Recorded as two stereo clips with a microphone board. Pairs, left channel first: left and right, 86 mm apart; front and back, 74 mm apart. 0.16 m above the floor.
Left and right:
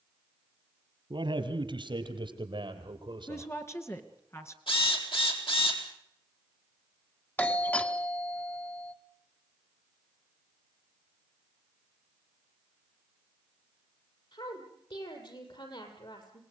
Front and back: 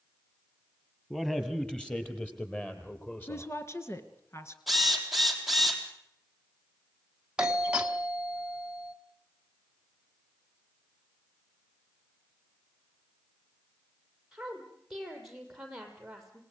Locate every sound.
1.1 s a man speaking: 85° right, 3 m; by 3.5 s 65° right, 5 m
3.3 s a woman speaking: 40° left, 2.5 m
4.7 s a drill: 90° left, 4 m
7.4 s a doorbell: 120° left, 1.5 m
14.3 s a woman speaking: 95° left, 6.5 m